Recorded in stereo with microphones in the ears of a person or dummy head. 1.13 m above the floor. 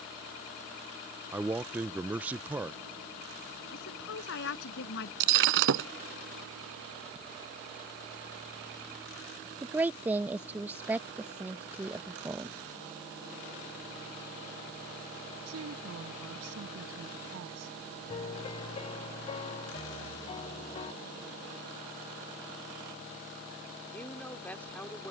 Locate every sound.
1.3 s a man speaking: 10° right (ahead or behind)
3.7 s a woman speaking: 65° left (ahead or behind)
5.2 s breaking glass: 70° right (ahead or behind)
9.6 s a woman speaking: 10° right (ahead or behind)
15.5 s a woman speaking: 70° right (ahead or behind)
18.1 s a piano: 30° left (ahead or behind)
23.9 s a woman speaking: 5° left (ahead or behind)